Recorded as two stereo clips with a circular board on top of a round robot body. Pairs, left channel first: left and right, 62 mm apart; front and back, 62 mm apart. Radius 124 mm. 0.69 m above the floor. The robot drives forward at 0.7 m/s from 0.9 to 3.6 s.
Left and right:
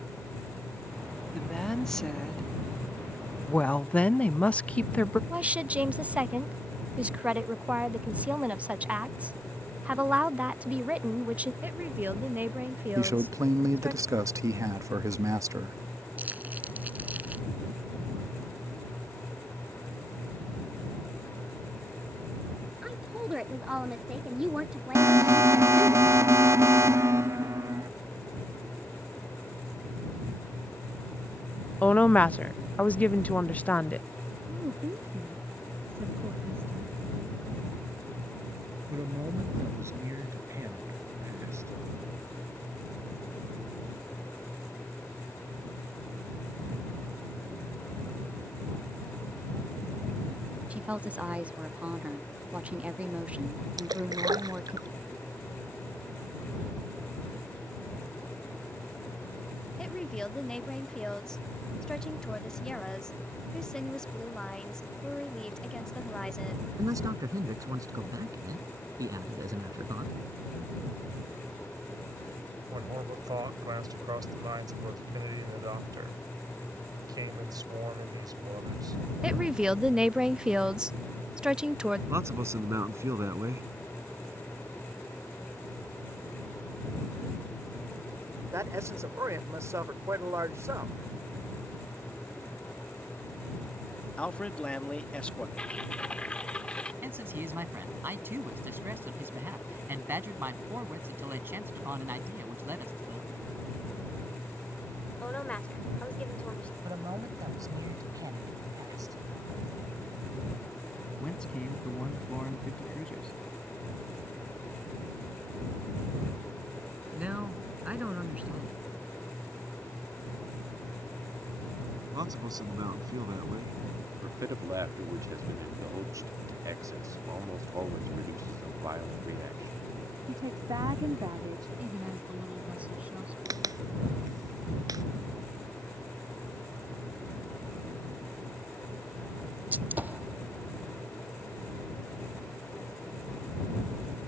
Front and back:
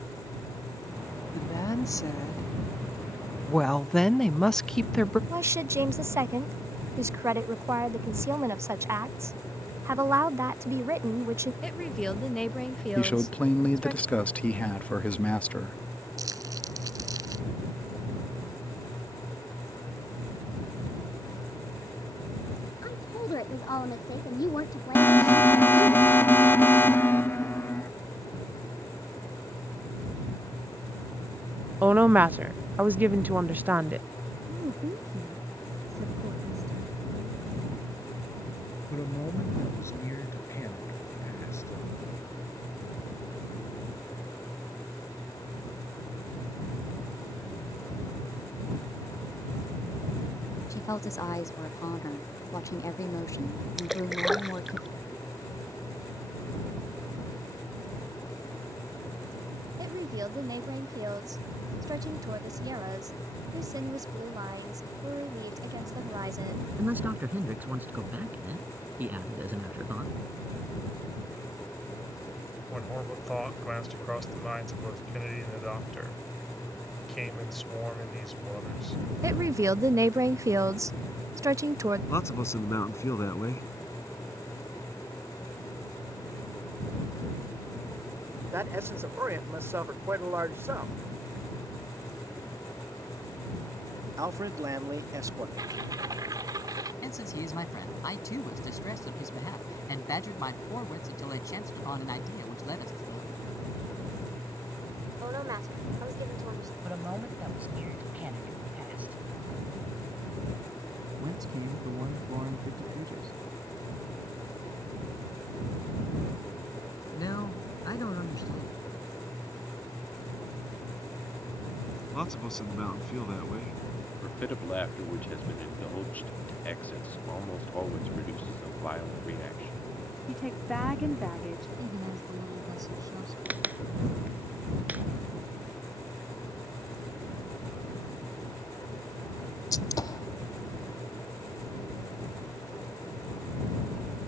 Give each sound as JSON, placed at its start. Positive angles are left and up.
{"t": 1.3, "sound": "a woman speaking", "azimuth_deg": 10}
{"t": 5.3, "sound": "a woman speaking", "azimuth_deg": -150}
{"t": 11.6, "sound": "a woman speaking", "azimuth_deg": -70}
{"t": 12.9, "sound": "a man speaking", "azimuth_deg": -65}
{"t": 16.2, "sound": "crumpling", "azimuth_deg": -155}
{"t": 22.8, "sound": "a woman speaking", "azimuth_deg": -10}
{"t": 24.9, "sound": "an alarm", "azimuth_deg": -50}
{"t": 31.8, "sound": "a woman speaking", "azimuth_deg": 140}
{"t": 34.5, "sound": "a woman speaking", "azimuth_deg": -145}
{"t": 38.9, "sound": "a man speaking", "azimuth_deg": -45}
{"t": 50.7, "sound": "a woman speaking", "azimuth_deg": -20}
{"t": 53.8, "sound": "a splash", "azimuth_deg": -95}
{"t": 59.8, "sound": "a woman speaking", "azimuth_deg": 170}
{"t": 66.8, "sound": "a man speaking", "azimuth_deg": -120}
{"t": 72.7, "sound": "a man speaking", "azimuth_deg": -85}
{"t": 79.2, "sound": "a woman speaking", "azimuth_deg": -165}
{"t": 82.1, "sound": "a man speaking", "azimuth_deg": -45}
{"t": 88.5, "sound": "a man speaking", "azimuth_deg": -130}
{"t": 94.2, "sound": "a man speaking", "azimuth_deg": 160}
{"t": 95.6, "sound": "typing on a keyboard", "azimuth_deg": 165}
{"t": 97.0, "sound": "a man speaking", "azimuth_deg": -35}
{"t": 105.2, "sound": "a woman speaking", "azimuth_deg": 160}
{"t": 106.8, "sound": "a man speaking", "azimuth_deg": -115}
{"t": 111.2, "sound": "a man speaking", "azimuth_deg": 170}
{"t": 117.2, "sound": "a man speaking", "azimuth_deg": -20}
{"t": 122.1, "sound": "a man speaking", "azimuth_deg": -85}
{"t": 124.2, "sound": "a man speaking", "azimuth_deg": -60}
{"t": 130.3, "sound": "a woman speaking", "azimuth_deg": -85}
{"t": 131.8, "sound": "a woman speaking", "azimuth_deg": -155}
{"t": 133.4, "sound": "a crack", "azimuth_deg": -115}
{"t": 139.7, "sound": "a gunshot", "azimuth_deg": -25}